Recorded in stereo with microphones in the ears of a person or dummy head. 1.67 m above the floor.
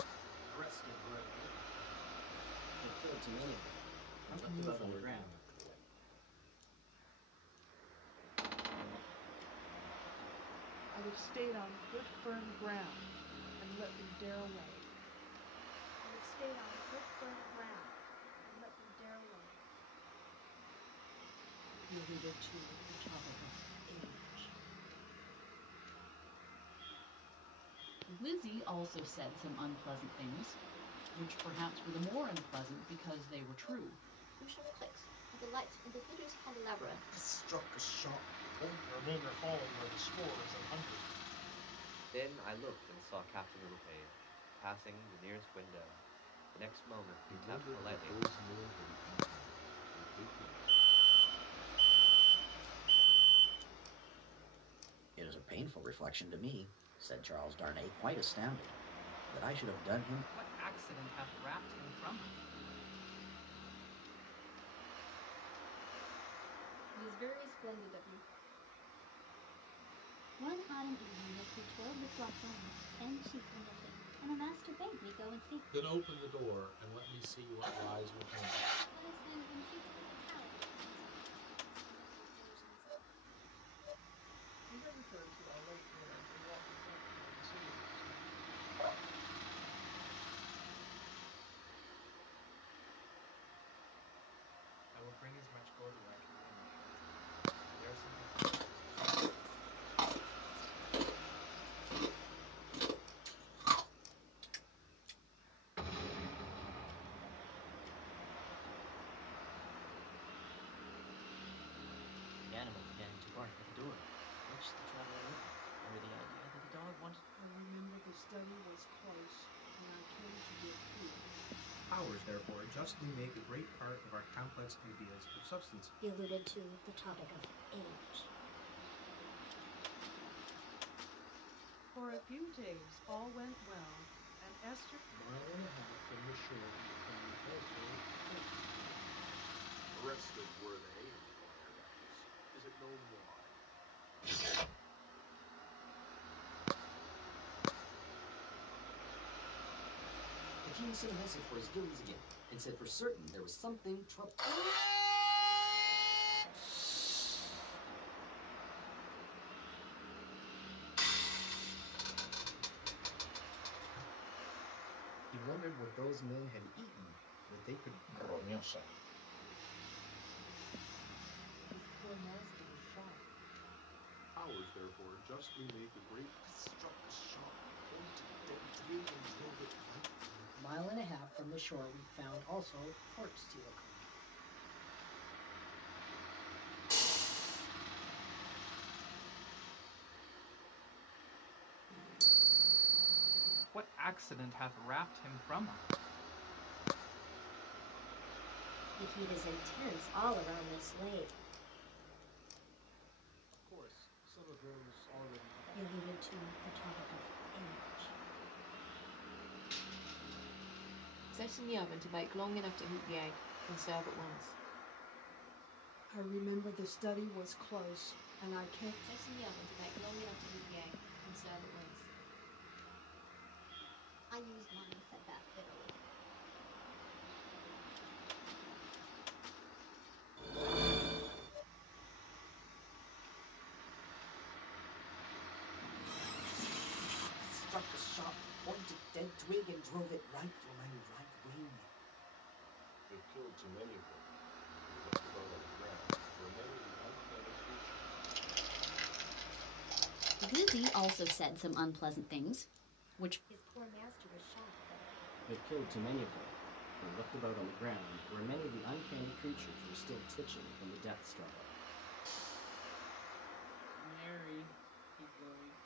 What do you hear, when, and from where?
0.5 s a man speaking: 15° right (ahead or behind), 1.8 m
2.8 s a man speaking: 70° right (ahead or behind), 0.7 m
4.3 s a man speaking: 35° left (ahead or behind), 1.0 m
8.4 s a cupboard door: 10° right (ahead or behind), 0.6 m
10.9 s a woman speaking: 10° right (ahead or behind), 0.5 m
16.0 s a woman speaking: 5° left (ahead or behind), 1.2 m
21.9 s a woman speaking: 35° right (ahead or behind), 0.7 m
28.1 s a woman speaking: centre (ahead or behind), 1.0 m
34.4 s a woman speaking: 15° right (ahead or behind), 1.6 m
37.1 s a man speaking: 85° left, 0.7 m
38.9 s a man speaking: 20° left (ahead or behind), 0.9 m
42.1 s a man speaking: 10° right (ahead or behind), 0.6 m
47.3 s a man speaking: 40° left (ahead or behind), 0.8 m
50.7 s a fire alarm: 25° left (ahead or behind), 1.2 m
55.2 s a man speaking: 30° right (ahead or behind), 0.6 m
60.4 s a man speaking: 5° left (ahead or behind), 0.8 m
67.0 s a woman speaking: 25° right (ahead or behind), 1.2 m
70.4 s a woman speaking: 30° right (ahead or behind), 0.9 m
75.7 s a man speaking: 65° right (ahead or behind), 1.0 m
77.6 s a toilet flushing: centre (ahead or behind), 2 m
78.9 s a woman speaking: 30° left (ahead or behind), 0.7 m
84.7 s a woman speaking: 15° right (ahead or behind), 1.5 m
88.8 s dripping: 25° right (ahead or behind), 1.0 m
94.9 s a man speaking: 55° left (ahead or behind), 1.0 m
98.3 s chewing: 20° right (ahead or behind), 0.8 m
104.4 s crushing: 25° right (ahead or behind), 1.5 m
105.8 s an explosion: 10° right (ahead or behind), 0.9 m
112.5 s a man speaking: 5° left (ahead or behind), 0.8 m
117.3 s a woman speaking: 35° right (ahead or behind), 0.7 m
121.9 s a man speaking: 55° left (ahead or behind), 1.0 m
126.0 s a woman speaking: 40° right (ahead or behind), 0.8 m
131.9 s a woman speaking: centre (ahead or behind), 0.7 m
135.1 s a man speaking: 60° left (ahead or behind), 0.6 m
139.9 s a man speaking: 10° left (ahead or behind), 1.3 m
144.2 s tearing paper: 5° left (ahead or behind), 1.4 m
150.7 s a man speaking: 20° left (ahead or behind), 1.1 m
154.4 s a blender: 20° left (ahead or behind), 0.8 m
156.5 s a hiss: 5° left (ahead or behind), 2 m
161.0 s frying: 25° left (ahead or behind), 1.4 m
165.3 s a man speaking: 50° left (ahead or behind), 0.7 m
168.1 s a man speaking: 15° left (ahead or behind), 0.5 m
171.7 s a woman speaking: 35° left (ahead or behind), 0.9 m
174.4 s a man speaking: 25° left (ahead or behind), 0.6 m
176.4 s a man speaking: 70° right (ahead or behind), 0.8 m
180.6 s a man speaking: 5° left (ahead or behind), 1.1 m
186.9 s frying: 15° left (ahead or behind), 1.8 m
191.9 s a chime: centre (ahead or behind), 0.8 m
193.7 s a man speaking: 10° left (ahead or behind), 0.6 m
199.0 s a woman speaking: 20° right (ahead or behind), 1.2 m
203.5 s a man speaking: 30° right (ahead or behind), 0.8 m
205.7 s a woman speaking: 15° right (ahead or behind), 1.8 m
209.7 s a dropped coin: 5° left (ahead or behind), 1.6 m
211.3 s a woman speaking: centre (ahead or behind), 0.6 m
216.1 s a woman speaking: 20° left (ahead or behind), 0.5 m
219.0 s a woman speaking: 15° right (ahead or behind), 0.9 m
224.3 s a woman speaking: 10° right (ahead or behind), 1.7 m
230.4 s a whoosh: 10° right (ahead or behind), 0.6 m
235.8 s a running tap: 35° left (ahead or behind), 1.6 m
237.4 s a man speaking: 25° left (ahead or behind), 1.1 m
243.1 s a man speaking: 10° right (ahead or behind), 1.2 m
248.2 s crushing: 70° right (ahead or behind), 1.1 m
250.4 s a woman speaking: 40° left (ahead or behind), 0.6 m
253.5 s a woman speaking: 40° left (ahead or behind), 1.1 m
255.5 s a man speaking: 5° left (ahead or behind), 0.6 m
262.2 s frying: 15° right (ahead or behind), 0.5 m
263.9 s a woman speaking: centre (ahead or behind), 0.6 m